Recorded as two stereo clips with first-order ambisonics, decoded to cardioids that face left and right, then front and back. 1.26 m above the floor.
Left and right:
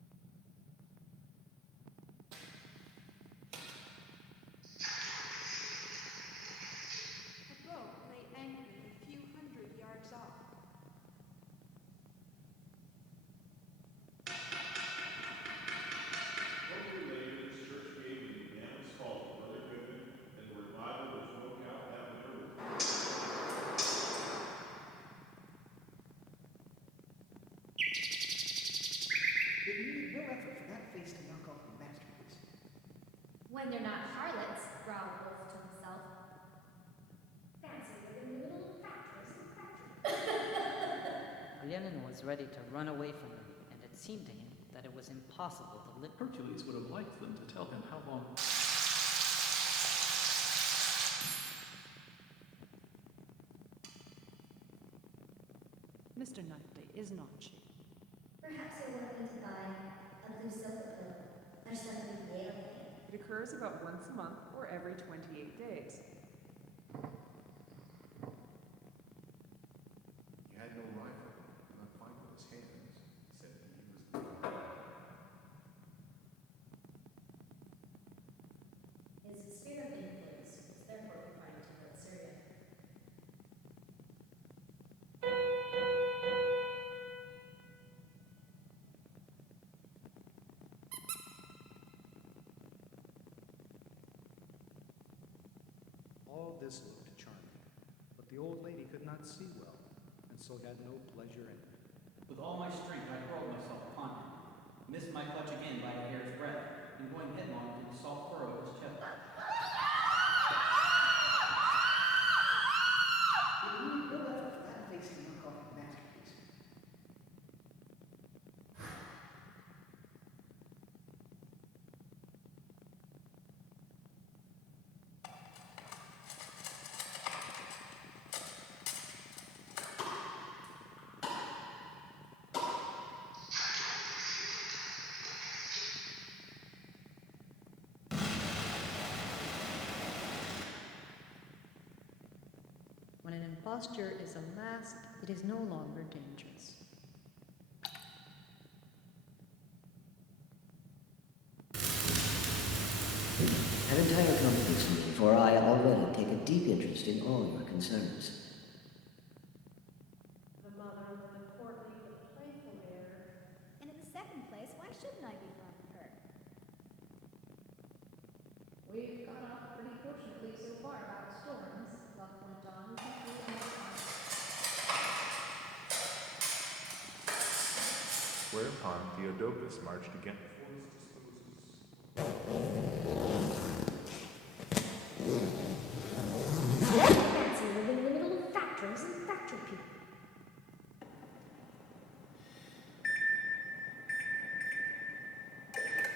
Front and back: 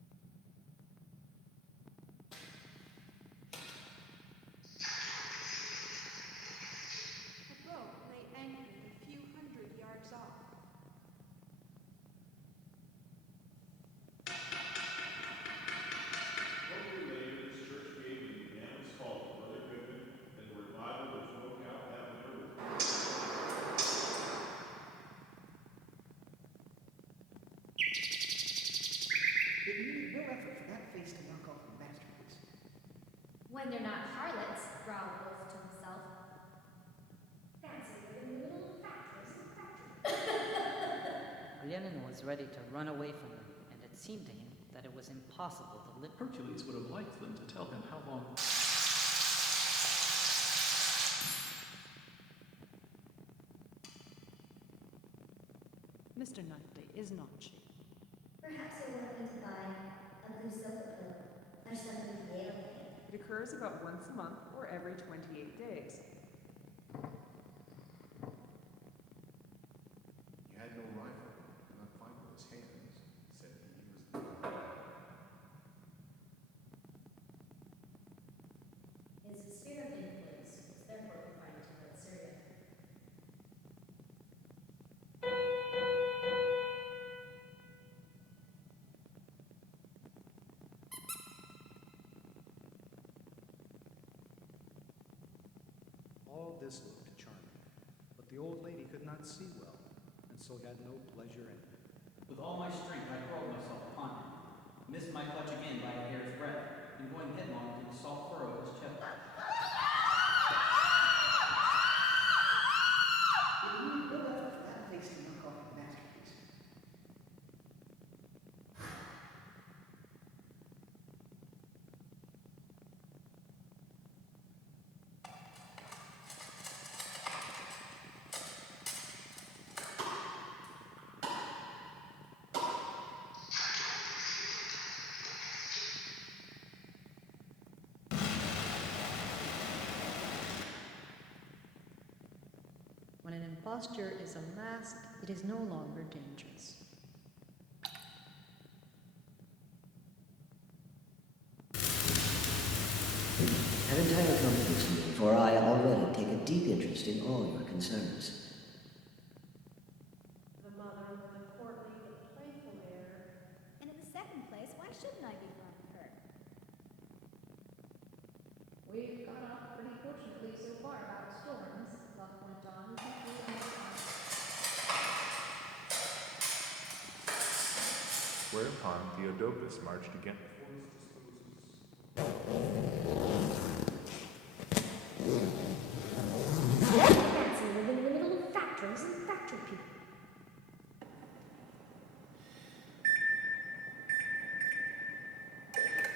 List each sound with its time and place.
2.3 s footsteps: 70° right, 3 m; by 3.8 s 75° right, 2 m
4.6 s scissors: 90° right, 5.5 m
7.5 s a woman speaking: 150° left, 1.3 m
14.3 s ticking: 40° right, 3 m
16.7 s a man speaking: 90° right, 3 m
22.6 s a bird: 175° right, 3.5 m
27.8 s a bird: 145° right, 1.0 m
29.7 s a man speaking: 165° left, 1.6 m
33.5 s a woman speaking: 70° right, 2.0 m
37.6 s a woman speaking: 135° left, 4 m
40.0 s a giggle: 65° right, 2.5 m
41.6 s a man speaking: 105° left, 0.6 m
46.2 s a man speaking: 70° left, 1.1 m
48.4 s frying: 125° right, 1.5 m
51.2 s a dropped coin: 55° right, 4 m
53.8 s sawing: 65° right, 1.4 m
56.2 s a woman speaking: 35° right, 0.5 m
58.4 s a woman speaking: 65° right, 5 m
63.1 s a woman speaking: 50° right, 0.8 m
66.9 s a crack: 45° right, 0.5 m
70.5 s a man speaking: 115° right, 2 m
74.1 s knocking: 110° left, 1.5 m
79.2 s a woman speaking: 90° right, 5 m
85.2 s a piano: 70° right, 4 m
90.9 s a squeak: 90° right, 0.8 m
96.3 s a man speaking: 65° left, 0.8 m
102.3 s a man speaking: 60° right, 2.5 m
109.0 s a scream: 45° right, 0.7 m
113.6 s a man speaking: 160° left, 3.5 m
118.7 s a whoosh: 120° right, 5.5 m
125.2 s cutlery clinking: 85° left, 1.9 m
130.0 s a pop: 155° left, 4 m
133.3 s scissors: 40° right, 4.5 m
138.1 s an explosion: straight ahead, 1.6 m
143.2 s a woman speaking: 105° left, 0.8 m
147.8 s a splash: 130° left, 0.6 m
151.7 s a thud: 35° right, 2.5 m
153.9 s a man speaking: 85° left, 1.1 m
160.6 s a woman speaking: 135° left, 4.5 m
163.8 s a woman speaking: 5° left, 0.9 m
168.9 s a woman speaking: 150° right, 1.6 m
173.0 s cutlery clinking: 120° right, 3 m
178.5 s a man speaking: 150° right, 0.9 m
180.4 s a man speaking: 105° right, 3 m
182.2 s a zipper: 30° left, 0.7 m
187.3 s a woman speaking: 150° left, 0.9 m
191.0 s a microwave: 155° left, 1.1 m